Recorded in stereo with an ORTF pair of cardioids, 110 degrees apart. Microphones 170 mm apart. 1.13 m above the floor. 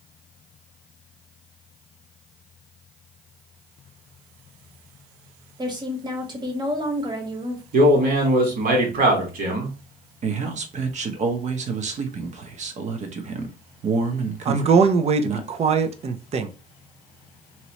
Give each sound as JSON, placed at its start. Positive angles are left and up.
{"t": 5.6, "sound": "a woman speaking", "azimuth_deg": -25, "distance_m": 1.2}
{"t": 7.7, "sound": "a man speaking", "azimuth_deg": -55, "distance_m": 1.9}
{"t": 10.2, "sound": "a man speaking", "azimuth_deg": -45, "distance_m": 0.9}
{"t": 14.4, "sound": "a man speaking", "azimuth_deg": -40, "distance_m": 0.6}